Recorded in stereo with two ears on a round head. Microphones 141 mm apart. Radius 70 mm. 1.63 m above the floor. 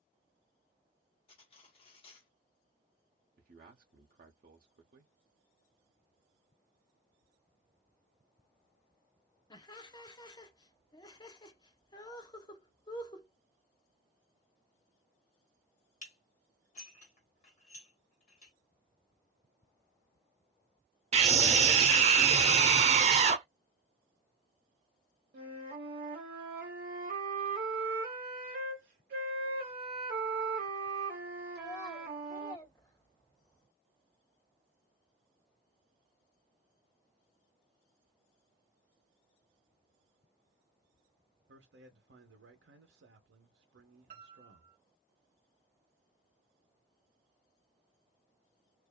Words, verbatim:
If you ask me, cried Phyllis quickly. First, they had to find the right kind of sapling, springy and strong.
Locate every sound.
1.3 s cutlery clinking: 35° left (ahead or behind), 1.1 m
3.4 s a man speaking: 55° right (ahead or behind), 0.6 m
9.5 s laughter: 25° left (ahead or behind), 0.7 m
16.0 s dishes clattering: 45° left (ahead or behind), 1.2 m
21.1 s a scream: 40° right (ahead or behind), 0.8 m
25.3 s a flute: 55° right (ahead or behind), 1.1 m
31.6 s a child speaking: 15° left (ahead or behind), 1.6 m
41.5 s a man speaking: 80° right, 0.8 m
44.1 s a piano: 50° right (ahead or behind), 1.6 m